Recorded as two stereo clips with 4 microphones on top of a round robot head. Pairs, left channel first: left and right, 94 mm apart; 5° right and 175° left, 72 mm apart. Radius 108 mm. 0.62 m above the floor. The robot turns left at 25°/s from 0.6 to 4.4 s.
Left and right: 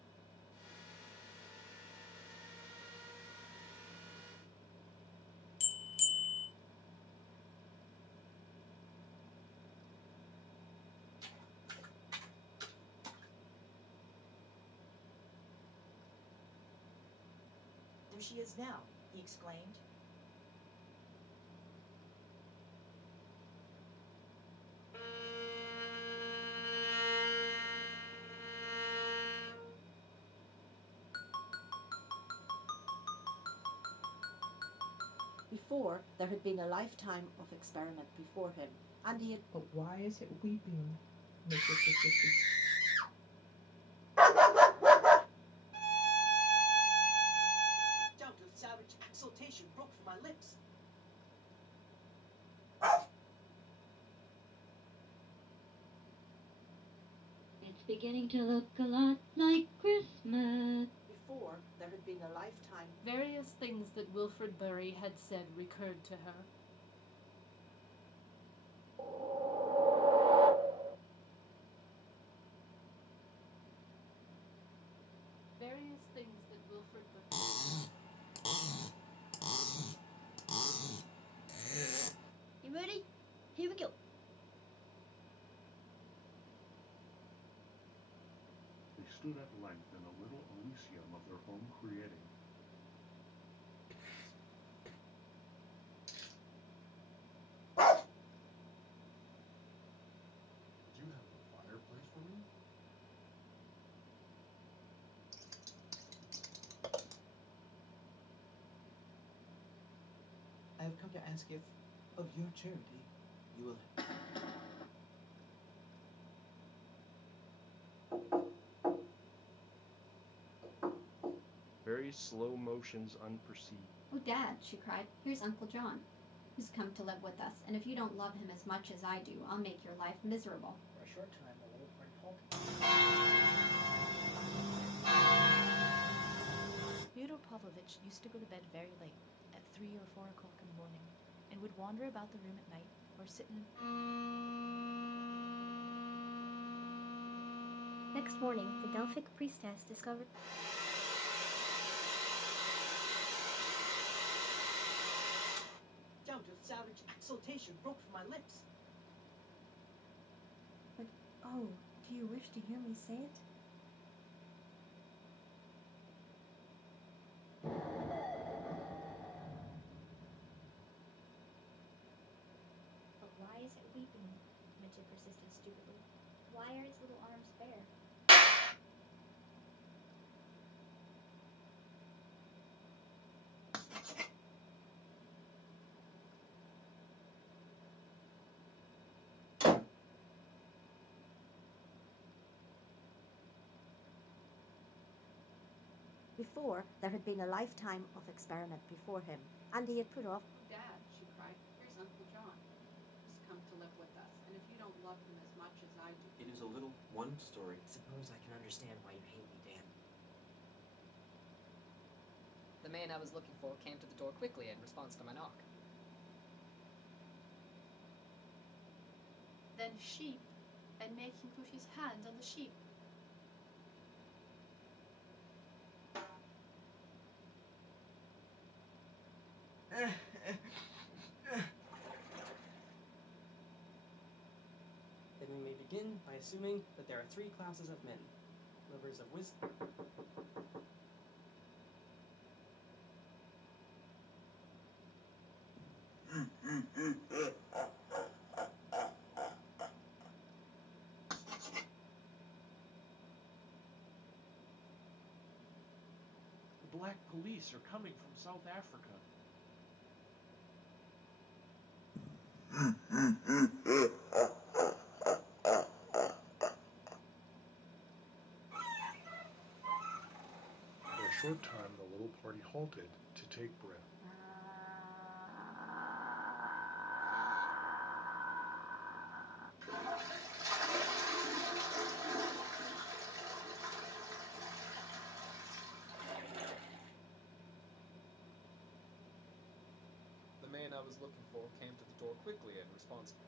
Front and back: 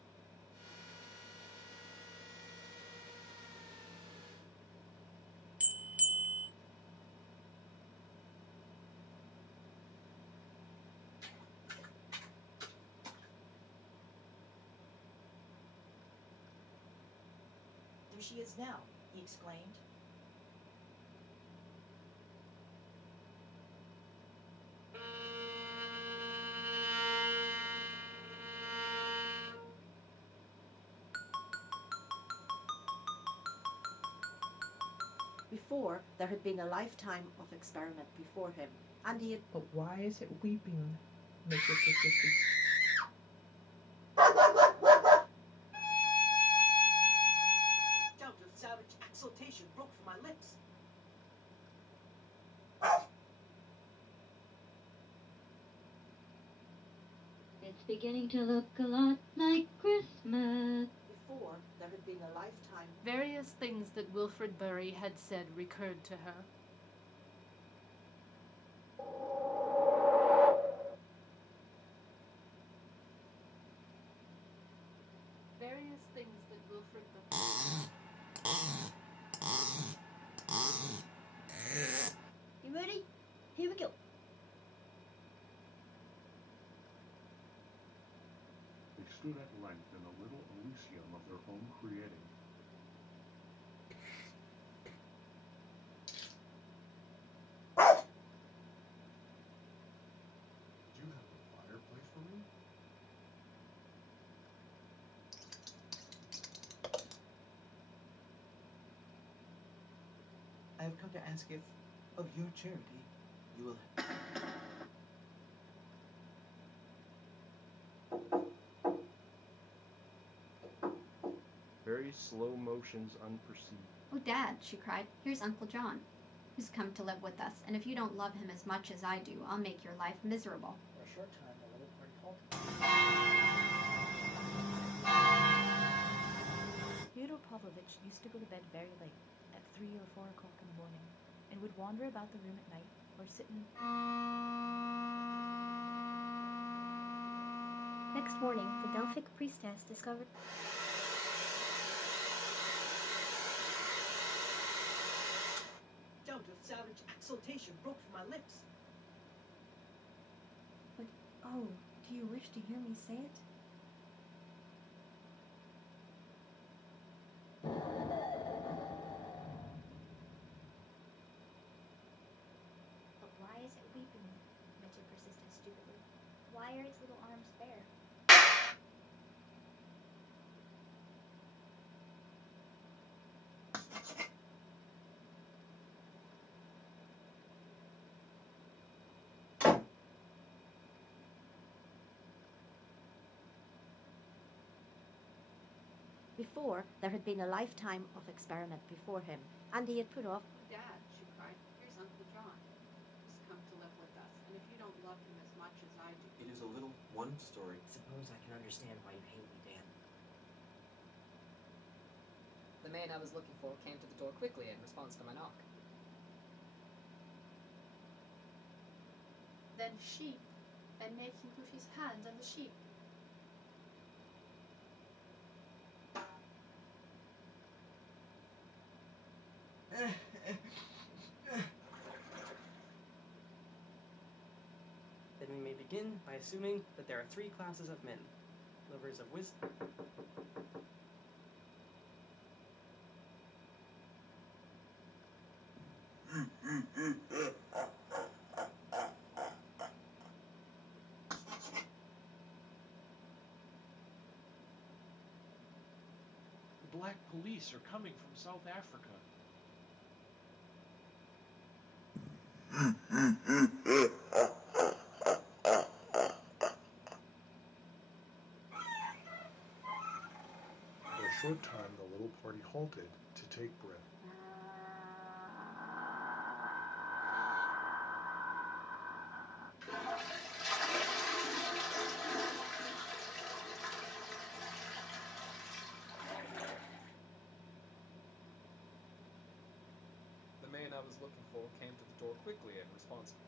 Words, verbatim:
"There she is now," he exclaimed. Before, there had been a lifetime of experiment before him, and he had... But why is it weeping, Missus Sissy? Shout of savage exultation broke from my lips. It's beginning to look a lot like Christmas. Before, there had been a lifetime. Various things that Wilfred Bury had said recurred to her. Various things that Wilfred Bury... You ready? Here we go. They stood at length in a little Elysium of their own creating. Do you have a fireplace for me? I have come to ask if, of your charity, you will... Very slow motions unperceived. "Oh, Dad," she cried, "here's Uncle John, who's come to live with us, and if you don't love him as much as I do, I'll make your life miserable." For a short time, the little party halted. Fyodor Pavlovich used to go to bed very late, at three or four o'clock in the morning, and would wander about the room at night, or sit in... Next morning, the Delphic priestess discovered... Shout of savage exultation broke from my lips. But, oh, do you wish to hear me say it? But why is it weeping? Mitya persisted stupidly. Why are its little arms bare? Before, there had been a lifetime of experiment before him, and he had put off... "Dad," she cried, "here's Uncle John, who's come to live with us, and if you don't love him as much as I do..." It is a little one story. Suppose I can understand why you hate me, Dan. The man I was looking for came to the door quickly in response to my knock. "Then sheep, and make him put his hand on the sheep." Then we may begin by assuming that there are three classes of men. Lovers of wisdom... The black police are coming from South Africa. For a short time, the little party halted to take breath. The man I was looking for came to the door quickly in response.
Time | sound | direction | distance
5.6 | a bell | 100° left | 0.6 m
11.2 | footsteps | 140° right | 1.8 m
18.1 | a man speaking | 145° right | 1.9 m
24.9 | a violin | 135° left | 0.9 m
31.1 | a ringtone | 90° left | 0.8 m
35.5 | a woman speaking | 110° right | 1.1 m
39.5 | a woman speaking | 60° left | 0.7 m
41.5 | a scream | 125° right | 2.5 m
44.2 | a dog barking | 170° right | 0.8 m
45.7 | a violin | 125° right | 3 m
48.2 | a man speaking | 130° right | 3 m
52.8 | a dog barking | 150° right | 1.7 m
57.6 | singing | 90° right | 0.9 m
61.1 | a woman speaking | 175° right | 2 m
63.0 | a woman speaking | 95° left | 1.0 m
69.0 | a whoosh | 110° right | 0.7 m
75.6 | a woman speaking | 130° left | 1.7 m
77.3 | cutlery clinking | 100° left | 0.7 m
82.6 | a child speaking | 20° right | 0.6 m
89.0 | a man speaking | 150° left | 1.7 m
93.9 | writing | 155° right | 3.5 m
96.1 | crumpling | 30° right | 0.8 m
97.8 | a dog barking | 50° left | 0.8 m
100.8 | a man speaking | 145° right | 3.5 m
105.3 | scissors | 105° right | 1.0 m
110.8 | a man speaking | 115° left | 1.7 m
114.0 | a cough | 90° left | 1.0 m
118.1 | knocking | 150° right | 3 m
121.8 | a man speaking | 170° left | 0.6 m
124.1 | a woman speaking | 90° left | 1.4 m
130.9 | a man speaking | 160° right | 1.5 m
132.5 | a bell | 115° right | 3 m
137.2 | a woman speaking | straight ahead | 0.6 m
143.8 | a violin | 40° left | 0.8 m
148.1 | a woman speaking | 35° right | 0.5 m
150.3 | a hair dryer | 140° right | 3 m
156.2 | a man speaking | 105° right | 3 m
161.0 | a woman speaking | 135° right | 1.3 m
167.6 | an explosion | 5° left | 0.8 m
173.2 | a woman speaking | 105° right | 1.5 m
178.3 | a clap | 95° right | 1.0 m
183.7 | writing | 160° right | 1.3 m
189.6 | a door slam | 120° right | 2.5 m
196.4 | a woman speaking | 115° left | 0.6 m
200.5 | a woman speaking | 145° right | 3 m
206.4 | a man speaking | 155° right | 1.7 m
207.9 | a man speaking | 20° right | 1.3 m
212.8 | a man speaking | straight behind | 1.3 m
219.7 | a woman speaking | straight behind | 1.7 m
226.2 | a snare drum | 155° right | 2.5 m
229.9 | crying | 165° right | 1.0 m
231.8 | a splash | 155° right | 2.5 m
235.4 | a man speaking | 65° left | 1.1 m
239.6 | knocking | 105° right | 3 m
245.8 | laughter | 140° left | 1.6 m
251.3 | writing | 140° right | 2.5 m
256.8 | a man speaking | 70° right | 0.9 m
262.1 | laughter | 85° left | 0.6 m
268.7 | a squeak | 145° right | 2.5 m
271.2 | a man speaking | 20° right | 0.8 m
274.2 | frying | 140° right | 1.4 m
279.8 | a toilet flushing | 100° right | 1.3 m
286.1 | a splash | 80° right | 1.1 m
290.6 | a man speaking | 50° right | 0.9 m